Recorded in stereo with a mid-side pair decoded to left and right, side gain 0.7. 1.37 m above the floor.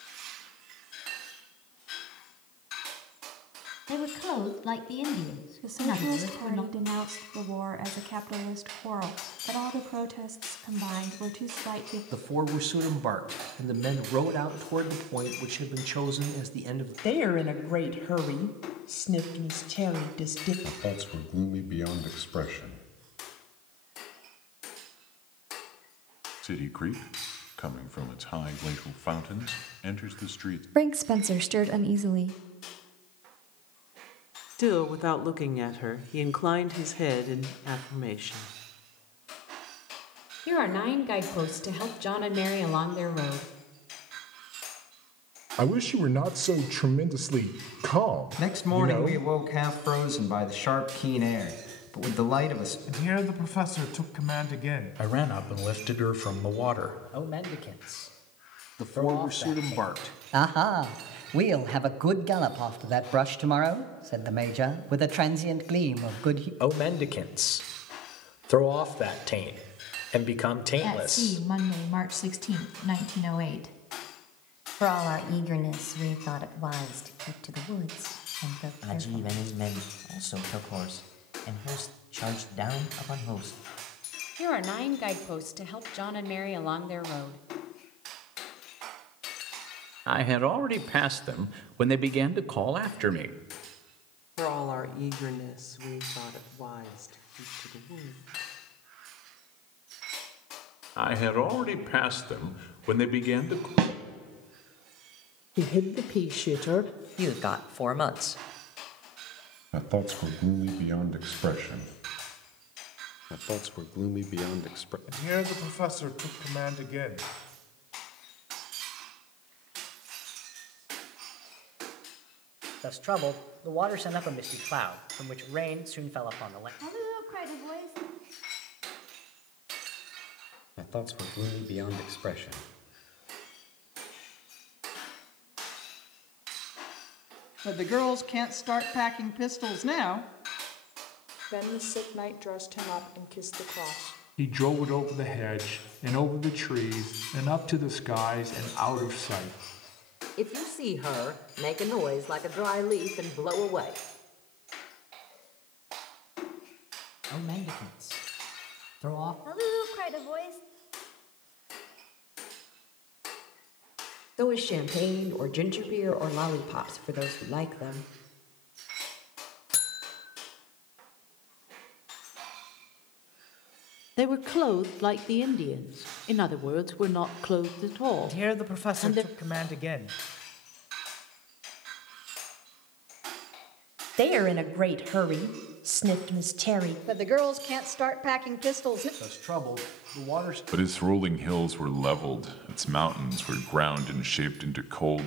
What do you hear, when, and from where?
3.9 s a woman speaking: 60° left, 1.2 m
5.6 s a woman speaking: 60° right, 0.7 m
12.1 s a man speaking: 70° right, 0.8 m
17.0 s a woman speaking: 70° left, 1.1 m
20.6 s a man speaking: 60° left, 1.0 m
26.4 s a man speaking: 45° left, 0.8 m
30.8 s a woman speaking: 50° right, 0.6 m
34.6 s a woman speaking: 65° left, 0.6 m
40.5 s a woman speaking: 65° left, 0.9 m
45.6 s a man speaking: 55° right, 0.5 m
48.4 s a man speaking: 55° left, 1.1 m
52.9 s a man speaking: 60° left, 1.2 m
55.0 s a man speaking: 60° left, 0.9 m
57.1 s a man speaking: 60° left, 0.9 m
58.8 s a man speaking: 40° left, 0.8 m
60.3 s a man speaking: 60° right, 0.7 m
66.6 s a man speaking: 60° left, 0.7 m
70.8 s a woman speaking: 55° left, 1.2 m
74.8 s a woman speaking: 70° left, 1.1 m
78.8 s a man speaking: 60° left, 1.1 m
84.4 s a woman speaking: 55° left, 0.9 m
90.1 s a man speaking: 55° right, 0.5 m
94.4 s a woman speaking: 65° left, 0.7 m
101.0 s a man speaking: 65° left, 0.8 m
103.8 s a snare drum: 65° right, 0.8 m
105.6 s a woman speaking: 45° left, 0.6 m
107.2 s a man speaking: 40° left, 0.6 m
109.7 s a man speaking: 70° right, 0.7 m
113.3 s a man speaking: 45° left, 0.5 m
115.1 s a man speaking: 70° left, 1.0 m
122.8 s a man speaking: 65° right, 0.6 m
126.8 s a woman speaking: 55° right, 0.7 m
130.8 s a man speaking: 65° left, 1.0 m
137.7 s a woman speaking: 40° left, 0.8 m
141.5 s a woman speaking: 65° left, 0.8 m
144.4 s a man speaking: 50° left, 0.9 m
150.4 s a woman speaking: 55° left, 0.6 m
157.3 s a man speaking: 55° left, 1.2 m
159.4 s a woman speaking: 50° left, 0.8 m
164.4 s a woman speaking: 65° left, 1.0 m
169.7 s a buzzer: 50° left, 0.7 m
174.2 s a woman speaking: 60° left, 0.5 m
178.2 s a man speaking: 30° left, 0.5 m
184.2 s a woman speaking: 60° right, 0.6 m
187.1 s a woman speaking: 60° right, 0.6 m
189.2 s a man speaking: 65° right, 0.7 m
190.7 s a man speaking: 30° right, 0.5 m